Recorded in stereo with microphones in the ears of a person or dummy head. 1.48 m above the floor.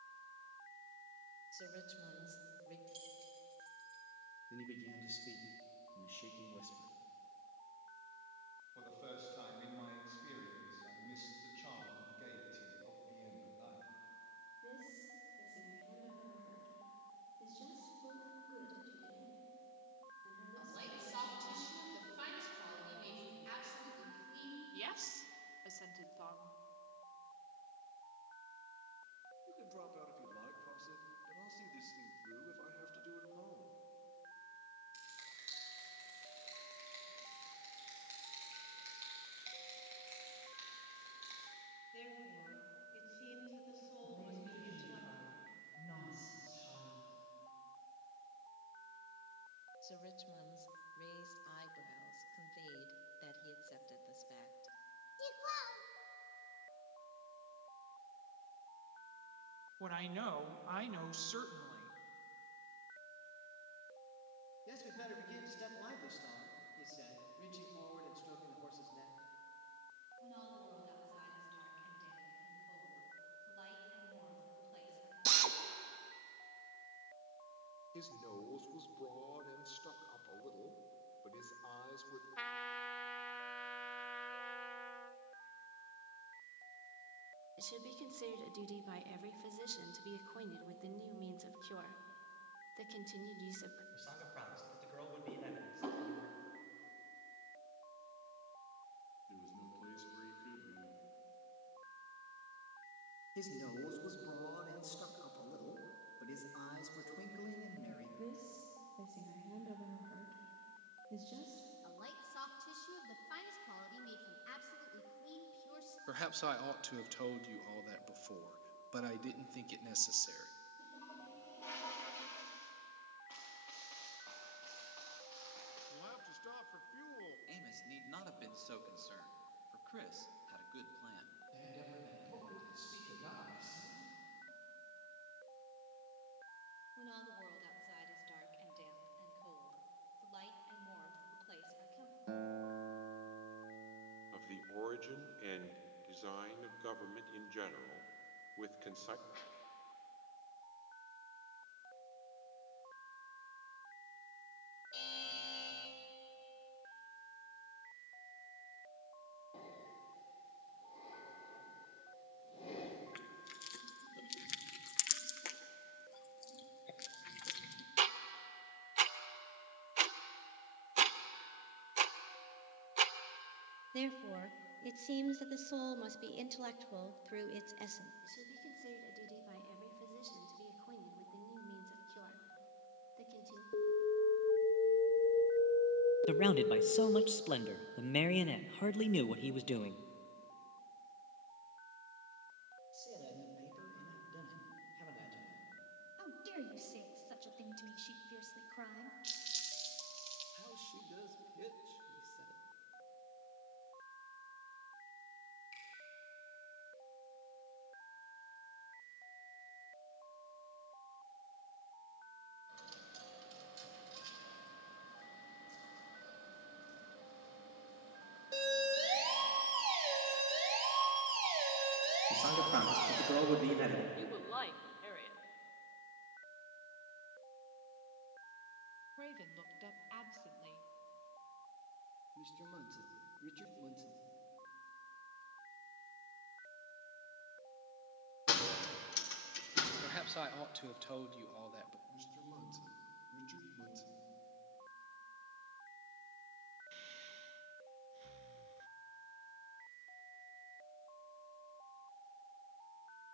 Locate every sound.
1.5 s a woman speaking: 45° right (ahead or behind), 4 m
2.9 s keys jangling: 30° right (ahead or behind), 4 m
4.5 s a man speaking: 15° left (ahead or behind), 1.7 m
8.8 s a man speaking: 15° right (ahead or behind), 6.5 m
14.6 s a woman speaking: 30° right (ahead or behind), 5 m
20.6 s a woman speaking: 60° right (ahead or behind), 6.5 m
24.7 s a woman speaking: 75° right (ahead or behind), 1.3 m
29.5 s a man speaking: 45° right (ahead or behind), 2.5 m
34.9 s a finger snap: 15° right (ahead or behind), 9.5 m
41.9 s a woman speaking: 40° left (ahead or behind), 5 m
44.0 s a woman speaking: 15° left (ahead or behind), 6.5 m
49.8 s a woman speaking: 50° left (ahead or behind), 1.1 m
55.2 s a child speaking: 70° left (ahead or behind), 1.1 m
59.8 s a woman speaking: 70° right (ahead or behind), 1.3 m
64.7 s a man speaking: 45° left (ahead or behind), 3 m
70.2 s a woman speaking: 40° right (ahead or behind), 9 m
75.2 s a drill: 80° right, 1.5 m
77.9 s a man speaking: 35° left (ahead or behind), 1.2 m
82.4 s a trumpet: 10° left (ahead or behind), 0.6 m
87.6 s a woman speaking: 60° right (ahead or behind), 1.2 m
93.9 s a man speaking: 5° right (ahead or behind), 5.5 m
95.3 s dishes clattering: 15° right (ahead or behind), 5.5 m
99.3 s a man speaking: 75° left (ahead or behind), 2.5 m
103.3 s a man speaking: 75° left (ahead or behind), 1.9 m
108.2 s a woman speaking: 35° right (ahead or behind), 2 m
111.8 s a woman speaking: 70° left (ahead or behind), 1.1 m
116.1 s a man speaking: 70° right (ahead or behind), 0.9 m
120.8 s a toilet flushing: 15° left (ahead or behind), 2.5 m
123.3 s running footsteps: 10° right (ahead or behind), 6.5 m; by 125.8 s 15° right (ahead or behind), 9.5 m
125.9 s a man speaking: 70° left (ahead or behind), 0.9 m
127.5 s a man speaking: 80° right, 1.5 m
131.5 s a man speaking: 30° right (ahead or behind), 5.5 m
137.0 s a woman speaking: 35° right (ahead or behind), 2.5 m
142.3 s a guitar: 50° right (ahead or behind), 0.5 m
144.3 s a man speaking: 35° right (ahead or behind), 1.0 m
149.3 s a whoosh: 65° left (ahead or behind), 2 m
154.9 s a buzzer: 65° left (ahead or behind), 3 m
159.5 s breathing: 30° left (ahead or behind), 1.2 m
163.2 s crushing: 55° left (ahead or behind), 0.8 m
168.0 s ticking: 35° right (ahead or behind), 0.6 m
173.9 s a woman speaking: 45° right (ahead or behind), 0.8 m
178.2 s a woman speaking: 65° right (ahead or behind), 1.3 m
183.7 s an alarm: 50° left (ahead or behind), 2 m
186.3 s a man speaking: 40° left (ahead or behind), 0.5 m
192.9 s a man speaking: 30° right (ahead or behind), 4.5 m
196.2 s a woman speaking: 70° right (ahead or behind), 2.5 m
199.2 s crumpling: 35° right (ahead or behind), 2.5 m
200.5 s a woman speaking: 70° right (ahead or behind), 1.3 m
205.7 s a finger snap: 25° left (ahead or behind), 9 m
212.7 s a dropped coin: 75° right (ahead or behind), 3 m
218.5 s a siren: 25° right (ahead or behind), 3.5 m; by 223.3 s 60° right (ahead or behind), 5 m
222.3 s a man speaking: 70° right (ahead or behind), 3 m
224.2 s a woman speaking: 15° left (ahead or behind), 1.0 m
229.2 s a woman speaking: 35° right (ahead or behind), 1.3 m
232.3 s a man speaking: 5° right (ahead or behind), 2.5 m
238.5 s a door slam: 60° left (ahead or behind), 2.5 m
240.0 s a man speaking: 5° right (ahead or behind), 0.9 m
242.1 s a man speaking: 90° right, 2.5 m
246.9 s breathing: 40° right (ahead or behind), 0.6 m